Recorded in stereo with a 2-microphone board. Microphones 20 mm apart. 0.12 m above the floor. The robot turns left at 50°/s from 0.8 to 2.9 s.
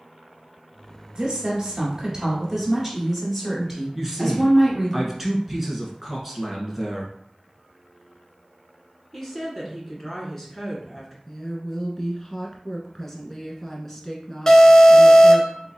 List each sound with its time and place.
1.1 s a woman speaking: 85° right, 2 m; by 5.0 s 170° right, 2 m
4.0 s a man speaking: 10° right (ahead or behind), 1.1 m
9.1 s a woman speaking: 15° left (ahead or behind), 1.6 m
11.3 s a woman speaking: 15° left (ahead or behind), 1.1 m
14.5 s an alarm: 30° left (ahead or behind), 0.8 m